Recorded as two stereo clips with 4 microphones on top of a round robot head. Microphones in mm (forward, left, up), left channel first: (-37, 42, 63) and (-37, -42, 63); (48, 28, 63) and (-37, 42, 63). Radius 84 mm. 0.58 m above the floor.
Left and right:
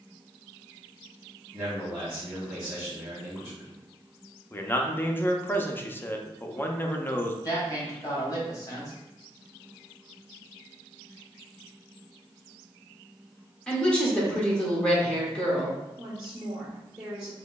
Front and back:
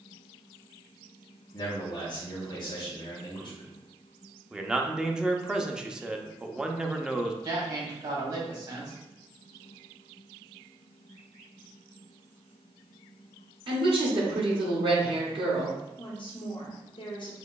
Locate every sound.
1.5 s a man speaking: 20° right, 1.7 m
4.5 s a man speaking: 100° left, 0.7 m
7.4 s a man speaking: 135° left, 2 m
13.7 s a woman speaking: 170° left, 1.9 m
16.0 s a woman speaking: 15° right, 1.8 m